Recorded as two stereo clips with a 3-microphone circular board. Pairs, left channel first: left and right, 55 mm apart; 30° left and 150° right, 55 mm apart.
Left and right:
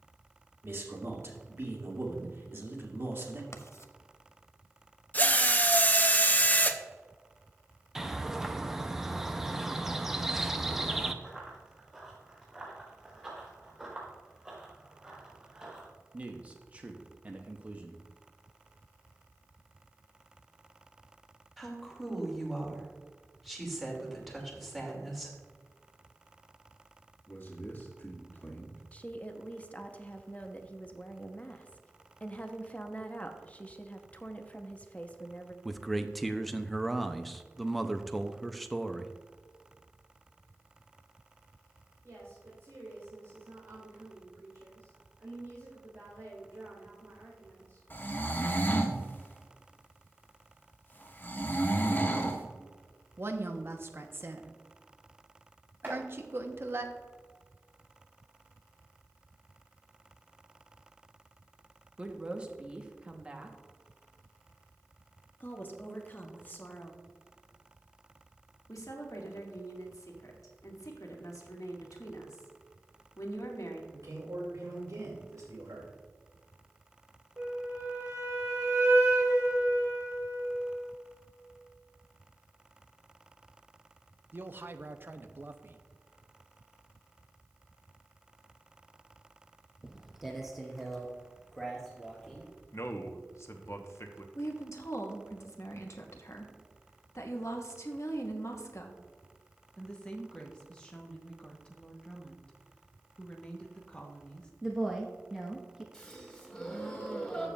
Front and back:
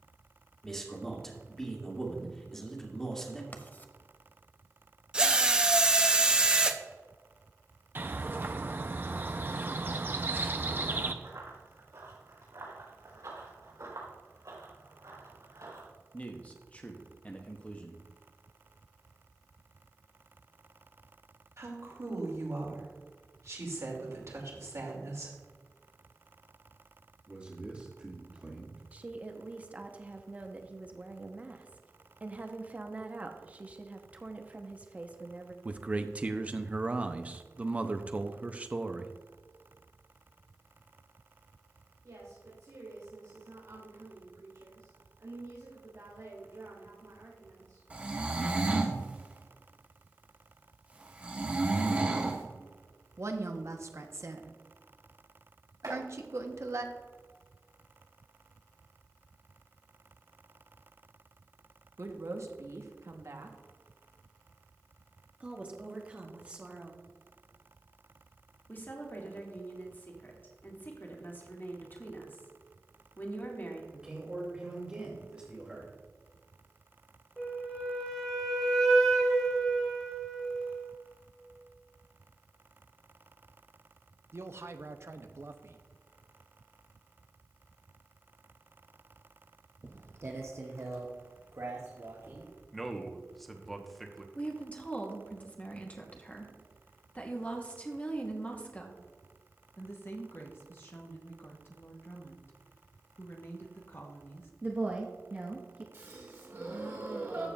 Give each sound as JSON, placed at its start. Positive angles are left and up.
{"t": 0.6, "sound": "a man speaking", "azimuth_deg": -50, "distance_m": 2.0}
{"t": 3.5, "sound": "writing", "azimuth_deg": 80, "distance_m": 0.7}
{"t": 5.1, "sound": "a drill", "azimuth_deg": 140, "distance_m": 0.6}
{"t": 8.0, "sound": "a bird", "azimuth_deg": -170, "distance_m": 0.6}
{"t": 11.2, "sound": "running footsteps", "azimuth_deg": -170, "distance_m": 3.0}
{"t": 16.1, "sound": "a man speaking", "azimuth_deg": -30, "distance_m": 0.8}
{"t": 21.6, "sound": "a woman speaking", "azimuth_deg": 180, "distance_m": 2.5}
{"t": 27.3, "sound": "a man speaking", "azimuth_deg": 145, "distance_m": 1.9}
{"t": 28.9, "sound": "a woman speaking", "azimuth_deg": 150, "distance_m": 0.9}
{"t": 35.6, "sound": "a man speaking", "azimuth_deg": 175, "distance_m": 0.5}
{"t": 42.0, "sound": "a woman speaking", "azimuth_deg": -130, "distance_m": 4.0}
{"t": 47.9, "sound": "snoring", "azimuth_deg": 145, "distance_m": 1.2}
{"t": 53.2, "sound": "a woman speaking", "azimuth_deg": -130, "distance_m": 1.0}
{"t": 55.8, "sound": "chopping", "azimuth_deg": -145, "distance_m": 4.5}
{"t": 62.0, "sound": "a woman speaking", "azimuth_deg": -160, "distance_m": 1.1}
{"t": 65.4, "sound": "a woman speaking", "azimuth_deg": 145, "distance_m": 1.0}
{"t": 68.7, "sound": "a woman speaking", "azimuth_deg": 85, "distance_m": 2.0}
{"t": 73.9, "sound": "a man speaking", "azimuth_deg": -75, "distance_m": 2.5}
{"t": 77.4, "sound": "a flute", "azimuth_deg": -50, "distance_m": 3.5}
{"t": 84.3, "sound": "a man speaking", "azimuth_deg": -130, "distance_m": 0.7}
{"t": 89.8, "sound": "footsteps", "azimuth_deg": -175, "distance_m": 1.2}
{"t": 92.7, "sound": "a man speaking", "azimuth_deg": 120, "distance_m": 1.1}
{"t": 94.3, "sound": "a woman speaking", "azimuth_deg": 90, "distance_m": 1.1}
{"t": 99.8, "sound": "a woman speaking", "azimuth_deg": 25, "distance_m": 1.0}
{"t": 104.6, "sound": "a woman speaking", "azimuth_deg": -170, "distance_m": 1.1}
{"t": 105.9, "sound": "a gasp", "azimuth_deg": 165, "distance_m": 2.0}